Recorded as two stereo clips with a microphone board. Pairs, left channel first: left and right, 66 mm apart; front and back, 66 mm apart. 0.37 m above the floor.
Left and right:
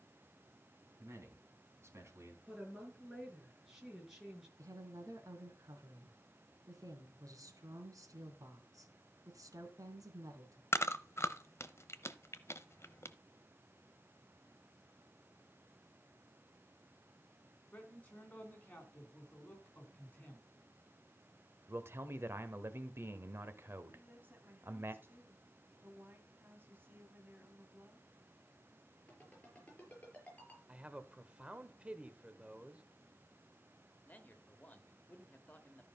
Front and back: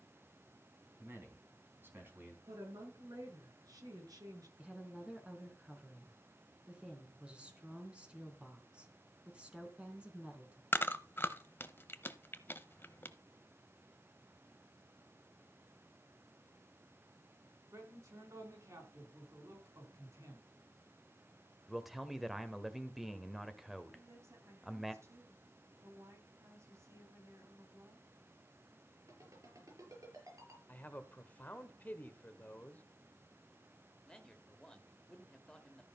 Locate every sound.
1.0 s a man speaking: 130° right, 4 m
2.5 s a woman speaking: 175° right, 6 m
4.6 s a woman speaking: 105° right, 3 m
10.7 s chewing: 50° left, 0.7 m
17.7 s a man speaking: 155° left, 4.5 m
21.7 s a man speaking: 95° right, 1.2 m
23.9 s a woman speaking: 145° right, 3.5 m
29.1 s a ringtone: 160° left, 5.5 m
30.7 s a man speaking: 35° right, 1.1 m
34.0 s a man speaking: 65° left, 1.6 m